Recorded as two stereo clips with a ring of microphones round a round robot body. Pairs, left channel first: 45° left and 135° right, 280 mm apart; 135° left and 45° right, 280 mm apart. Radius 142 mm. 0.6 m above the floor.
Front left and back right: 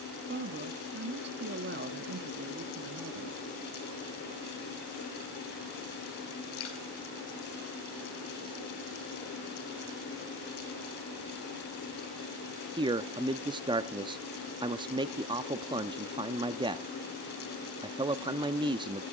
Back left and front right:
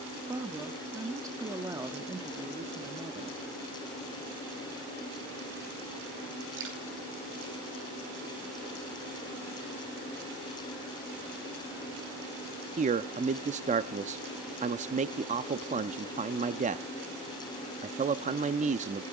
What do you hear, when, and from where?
0.3 s a woman speaking: 120° right, 1.1 m
6.6 s dripping: 5° left, 5 m
12.8 s a man speaking: 80° right, 0.6 m